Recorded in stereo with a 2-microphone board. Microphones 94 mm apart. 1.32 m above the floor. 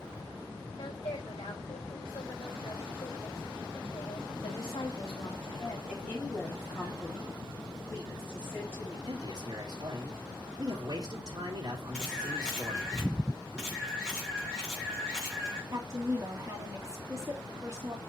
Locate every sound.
0.8 s a woman speaking: 85° left, 2.5 m
4.4 s a woman speaking: 75° left (ahead or behind), 2.5 m
5.9 s a woman speaking: 30° left (ahead or behind), 5.5 m
9.1 s a man speaking: 45° right (ahead or behind), 2.5 m
11.9 s a camera shutter: 5° left (ahead or behind), 5.5 m
15.7 s a woman speaking: 30° right (ahead or behind), 2.5 m